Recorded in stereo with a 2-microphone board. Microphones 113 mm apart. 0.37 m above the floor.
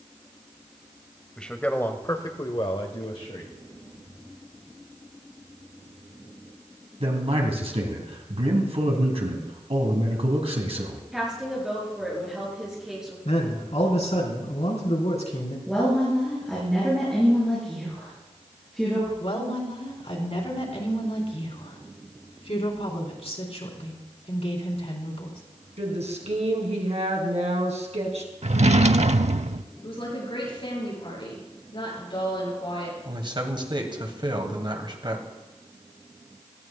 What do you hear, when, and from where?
1.4 s a man speaking: 5° left (ahead or behind), 1.4 m; by 3.5 s 55° left (ahead or behind), 1.6 m
7.0 s a man speaking: 60° right (ahead or behind), 2.5 m
11.1 s a woman speaking: 5° right (ahead or behind), 7 m
13.2 s a man speaking: 75° left (ahead or behind), 4 m
15.7 s a woman speaking: centre (ahead or behind), 7 m
19.2 s a woman speaking: 60° left (ahead or behind), 3.5 m
25.8 s a woman speaking: 70° right (ahead or behind), 3 m
28.4 s a drawer: 75° right (ahead or behind), 0.5 m
29.8 s a woman speaking: 50° left (ahead or behind), 7.5 m
33.0 s a man speaking: 45° right (ahead or behind), 1.9 m